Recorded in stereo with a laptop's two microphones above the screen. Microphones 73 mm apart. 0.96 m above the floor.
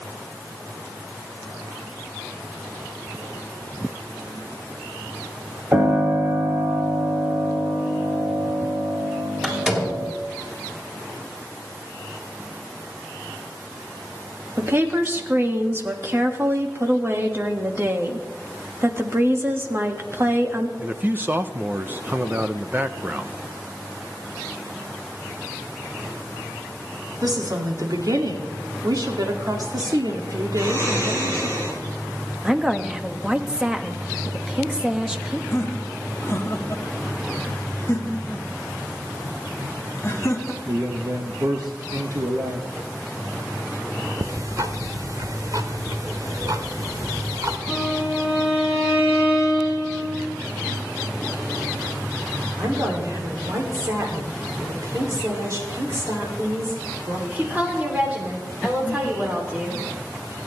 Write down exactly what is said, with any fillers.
The paper screens were carefully put away during the day, that the breezes might play on... And a few sophomores hung about in the background. This is only the beginning. We shall get across the sea in a few days. I'm going to have a white satin with a pink sash. The young man burst into a laugh. I'm going to have a white satin with a pink sash, pink stockings. Well, keep calling your regiment. I will tell you what I'll do.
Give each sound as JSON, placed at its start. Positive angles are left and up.
{"t": 5.7, "sound": "a piano", "side_deg": -30, "distance_m": 3.0}
{"t": 9.4, "sound": "a door slam", "side_deg": -10, "distance_m": 4.0}
{"t": 14.6, "sound": "a woman speaking", "side_deg": -35, "distance_m": 1.6}
{"t": 20.8, "sound": "a man speaking", "side_deg": -25, "distance_m": 0.5}
{"t": 27.2, "sound": "a woman speaking", "side_deg": -60, "distance_m": 2.0}
{"t": 30.6, "sound": "snoring", "side_deg": -40, "distance_m": 5.0}
{"t": 32.5, "sound": "a woman speaking", "side_deg": -15, "distance_m": 1.2}
{"t": 35.5, "sound": "laughter", "side_deg": 35, "distance_m": 1.1}
{"t": 40.7, "sound": "a man speaking", "side_deg": -55, "distance_m": 1.2}
{"t": 44.2, "sound": "ticking", "side_deg": -50, "distance_m": 0.9}
{"t": 47.7, "sound": "a violin", "side_deg": -15, "distance_m": 6.5}
{"t": 52.6, "sound": "a woman speaking", "side_deg": -40, "distance_m": 2.5}
{"t": 57.3, "sound": "a woman speaking", "side_deg": -25, "distance_m": 2.5}